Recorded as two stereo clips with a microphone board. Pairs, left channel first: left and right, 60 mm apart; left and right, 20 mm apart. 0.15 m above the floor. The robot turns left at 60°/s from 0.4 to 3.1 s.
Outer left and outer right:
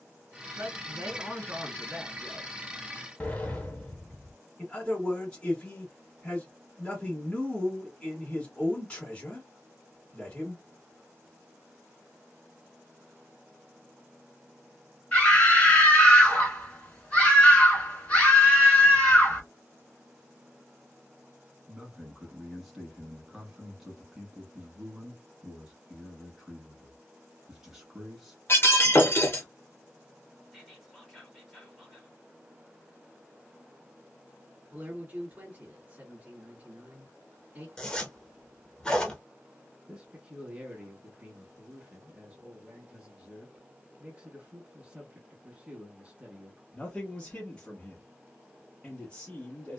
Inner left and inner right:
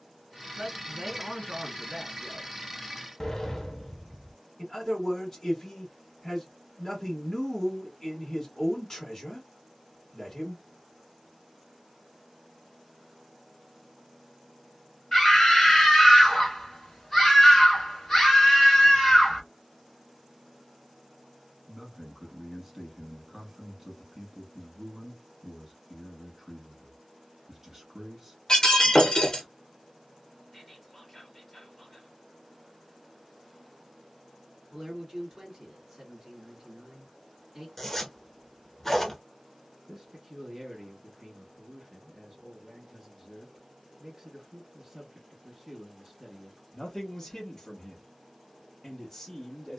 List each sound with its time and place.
0.6 s a woman speaking: 60° right, 1.8 m; by 2.5 s 175° right, 1.8 m
3.2 s a sliding door: 25° left (ahead or behind), 0.8 m
4.6 s a man speaking: 20° left (ahead or behind), 1.6 m
15.1 s a scream: 20° left (ahead or behind), 1.9 m
21.7 s a man speaking: 5° right (ahead or behind), 1.0 m
28.5 s breaking glass: 45° left (ahead or behind), 1.3 m
30.5 s whispering: 5° right (ahead or behind), 1.4 m
34.7 s a man speaking: 30° right (ahead or behind), 1.9 m
37.8 s a zipper: 15° left (ahead or behind), 0.9 m
39.9 s a man speaking: 20° right (ahead or behind), 1.1 m
46.7 s a man speaking: 15° left (ahead or behind), 1.1 m